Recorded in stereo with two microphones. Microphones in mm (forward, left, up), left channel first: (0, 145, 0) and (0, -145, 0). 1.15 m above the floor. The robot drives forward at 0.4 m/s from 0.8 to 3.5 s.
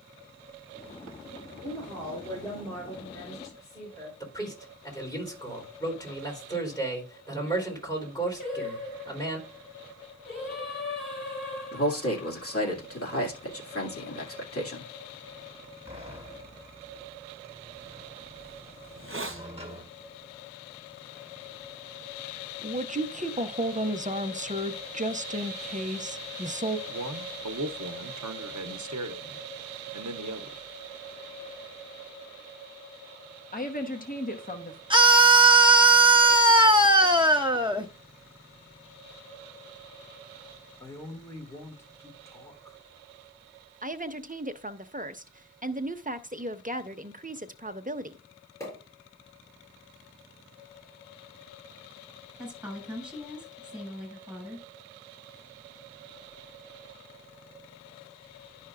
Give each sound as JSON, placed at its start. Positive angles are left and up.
{"t": 1.6, "sound": "a woman speaking", "side_deg": 15, "distance_m": 3.5}
{"t": 4.2, "sound": "a man speaking", "side_deg": 15, "distance_m": 4.0}
{"t": 8.4, "sound": "singing", "side_deg": 40, "distance_m": 5.5}
{"t": 11.7, "sound": "a man speaking", "side_deg": 50, "distance_m": 2.5}
{"t": 15.9, "sound": "a sliding door", "side_deg": -20, "distance_m": 1.6}
{"t": 18.8, "sound": "a hiss", "side_deg": -45, "distance_m": 0.6}
{"t": 22.6, "sound": "a woman speaking", "side_deg": -25, "distance_m": 0.5}
{"t": 26.9, "sound": "a man speaking", "side_deg": -80, "distance_m": 0.7}
{"t": 33.5, "sound": "a woman speaking", "side_deg": 30, "distance_m": 1.0}
{"t": 34.9, "sound": "a scream", "side_deg": -15, "distance_m": 0.5}
{"t": 40.8, "sound": "a man speaking", "side_deg": 10, "distance_m": 1.8}
{"t": 43.8, "sound": "a woman speaking", "side_deg": -30, "distance_m": 0.6}
{"t": 48.6, "sound": "a pop", "side_deg": 10, "distance_m": 6.0}
{"t": 52.4, "sound": "a woman speaking", "side_deg": -5, "distance_m": 5.5}